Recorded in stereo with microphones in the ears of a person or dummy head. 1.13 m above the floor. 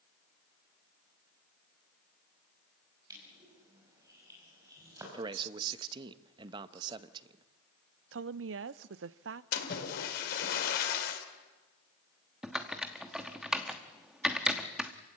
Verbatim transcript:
Paresa was sixteen and Vampa seventeen. Ptolemaeus was a fat...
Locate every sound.
3.1 s crushing: 20° right (ahead or behind), 5.5 m
5.1 s a man speaking: 25° right (ahead or behind), 1.0 m
8.1 s a woman speaking: 65° right (ahead or behind), 0.6 m
9.5 s a splash: 60° left (ahead or behind), 3 m
12.4 s typing on a keyboard: centre (ahead or behind), 1.2 m